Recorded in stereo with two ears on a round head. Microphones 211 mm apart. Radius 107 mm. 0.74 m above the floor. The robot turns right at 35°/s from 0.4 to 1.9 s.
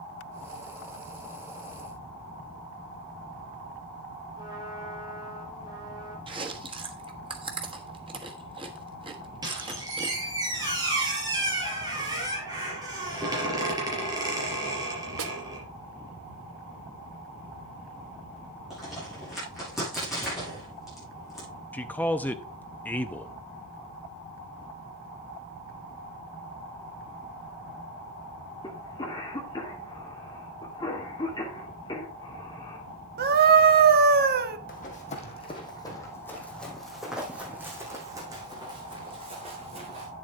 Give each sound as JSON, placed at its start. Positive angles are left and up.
{"t": 4.4, "sound": "a trumpet", "side_deg": -15, "distance_m": 5.0}
{"t": 6.3, "sound": "chewing", "side_deg": -20, "distance_m": 1.3}
{"t": 9.4, "sound": "a squeak", "side_deg": -15, "distance_m": 4.0}
{"t": 15.2, "sound": "a snare drum", "side_deg": -70, "distance_m": 0.9}
{"t": 18.7, "sound": "a crack", "side_deg": 0, "distance_m": 7.0}
{"t": 21.7, "sound": "a man speaking", "side_deg": 5, "distance_m": 0.6}
{"t": 28.6, "sound": "a cough", "side_deg": 15, "distance_m": 2.0}
{"t": 33.2, "sound": "a scream", "side_deg": -40, "distance_m": 1.1}
{"t": 34.7, "sound": "running footsteps", "side_deg": 35, "distance_m": 2.0}